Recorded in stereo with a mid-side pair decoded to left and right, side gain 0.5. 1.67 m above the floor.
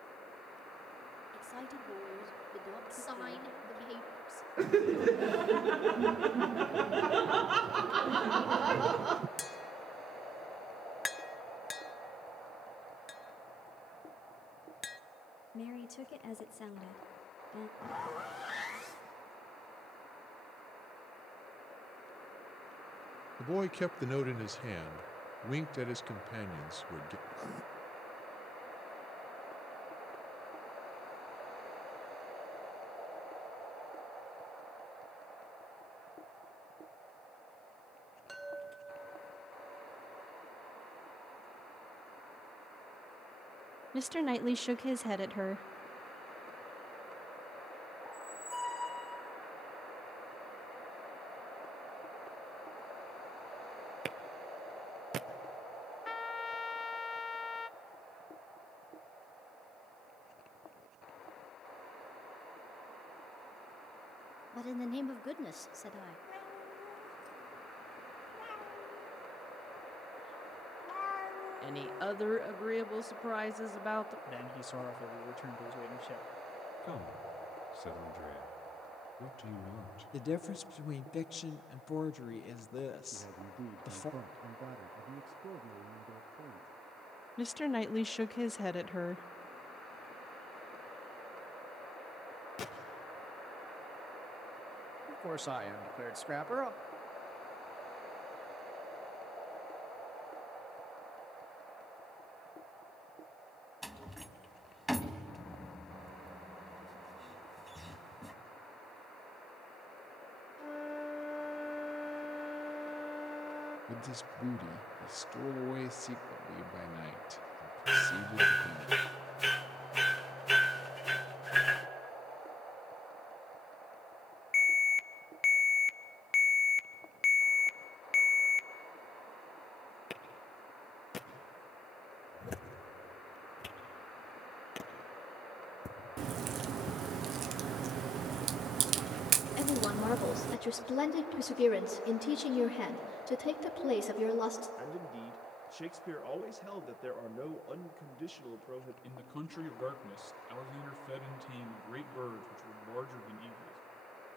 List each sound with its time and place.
1.3 s a woman speaking: 25° left, 3.5 m
2.9 s a woman speaking: 30° left, 3 m
4.6 s laughter: 45° right, 0.6 m
9.4 s tapping: 25° left, 0.8 m
15.5 s a woman speaking: 60° left, 1.8 m
17.8 s a zipper: 40° left, 2.5 m
23.4 s a man speaking: straight ahead, 0.6 m
27.3 s writing: 5° left, 0.9 m
38.3 s a chime: 5° right, 1.0 m
43.9 s a woman speaking: 5° right, 0.7 m
48.0 s a squeak: 25° left, 4 m
54.0 s a clap: 55° right, 0.8 m
56.0 s a trumpet: 30° left, 0.7 m
64.5 s a woman speaking: 20° left, 1.0 m
66.3 s a cat meowing: 55° left, 3 m
71.6 s a woman speaking: 5° left, 0.9 m
74.3 s a man speaking: 40° left, 1.5 m
76.8 s a man speaking: 65° left, 2.5 m
80.1 s a woman speaking: 45° left, 1.1 m
83.1 s a man speaking: 50° right, 0.8 m
87.4 s a woman speaking: 15° left, 0.6 m
92.6 s a gunshot: 65° left, 2.5 m
95.1 s a man speaking: 20° right, 1.0 m
103.8 s a door slam: 5° right, 2.5 m
110.6 s a flute: 30° left, 1.8 m
113.9 s a man speaking: 25° left, 1.1 m
117.9 s hammering: straight ahead, 1.0 m
124.5 s an alarm: 40° left, 0.8 m
130.1 s a clap: 50° left, 2 m
136.2 s a crack: 55° right, 0.9 m
139.6 s a woman speaking: 65° left, 3.5 m
144.8 s a man speaking: 5° right, 1.4 m
149.0 s a man speaking: 15° left, 1.7 m